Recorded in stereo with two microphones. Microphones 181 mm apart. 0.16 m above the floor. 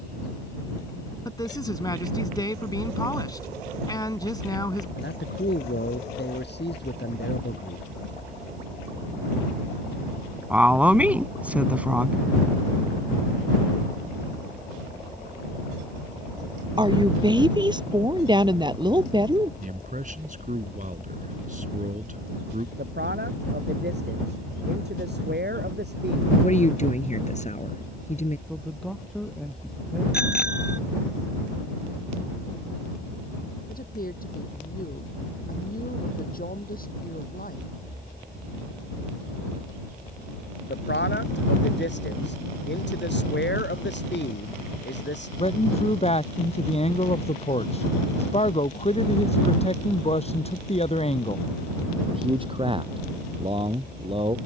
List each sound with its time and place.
1.2 s a man speaking: 20° left (ahead or behind)
5.0 s a man speaking: 75° left (ahead or behind)
10.5 s a woman speaking: 10° right (ahead or behind)
16.8 s a woman speaking: 25° right (ahead or behind)
19.6 s a man speaking: 50° right (ahead or behind)
22.8 s a man speaking: 70° right (ahead or behind)
26.4 s a woman speaking: 40° left (ahead or behind)
28.5 s a man speaking: 5° left (ahead or behind)
30.1 s a bicycle bell: 65° left (ahead or behind)
33.7 s a woman speaking: 55° left (ahead or behind)
40.7 s a man speaking: 80° left
45.4 s a man speaking: 35° left (ahead or behind)
52.1 s a man speaking: 30° right (ahead or behind)